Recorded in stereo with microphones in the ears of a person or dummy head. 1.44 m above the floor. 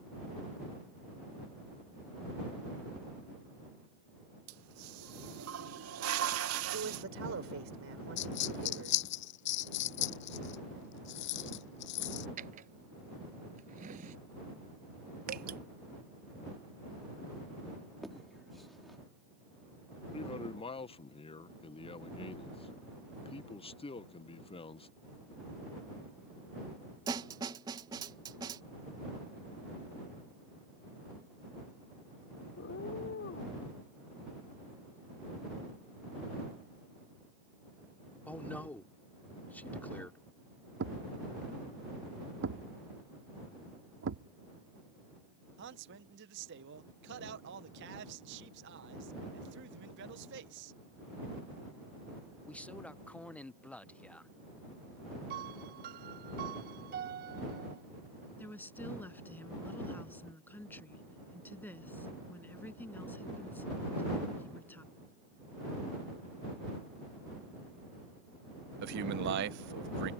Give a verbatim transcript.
It was the tallow-faced man, one of his favorites. two hundred miles from here, in the Alleghenies, people still can be found. Oh no, she declared. Hans went into the stable, cut out all the calves and sheep's eyes, and threw them in Gretel's face. We sowed our corn in blood here. There was still left to him a little house in the country, and to this, when everything else had been sold, he retired. Of human life, of great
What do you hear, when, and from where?
4.5 s a toilet flushing: 80° right
6.7 s a man speaking: 65° right (ahead or behind)
8.2 s a dropped coin: 65° left (ahead or behind)
12.4 s a drawer: 45° right (ahead or behind)
15.3 s dripping: 50° right (ahead or behind)
18.0 s a finger snap: centre (ahead or behind)
20.1 s a man speaking: 30° left (ahead or behind)
27.1 s a snare drum: 20° right (ahead or behind)
32.6 s a cat meowing: 65° left (ahead or behind)
38.3 s a man speaking: 10° left (ahead or behind)
40.8 s a thud: 55° right (ahead or behind)
45.6 s a man speaking: 65° right (ahead or behind)
52.5 s a man speaking: 10° left (ahead or behind)
55.3 s a piano: 50° right (ahead or behind)
58.4 s a woman speaking: 10° left (ahead or behind)
68.8 s a man speaking: 55° right (ahead or behind)